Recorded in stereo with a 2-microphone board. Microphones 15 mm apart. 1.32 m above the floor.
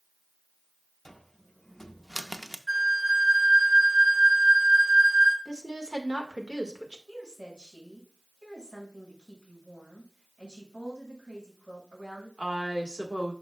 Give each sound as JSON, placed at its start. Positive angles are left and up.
{"t": 1.1, "sound": "a cupboard door", "side_deg": 15, "distance_m": 0.6}
{"t": 2.7, "sound": "a flute", "side_deg": -35, "distance_m": 1.9}
{"t": 5.5, "sound": "a woman speaking", "side_deg": -50, "distance_m": 1.6}
{"t": 7.1, "sound": "a woman speaking", "side_deg": -85, "distance_m": 5.5}
{"t": 12.4, "sound": "a woman speaking", "side_deg": -65, "distance_m": 1.5}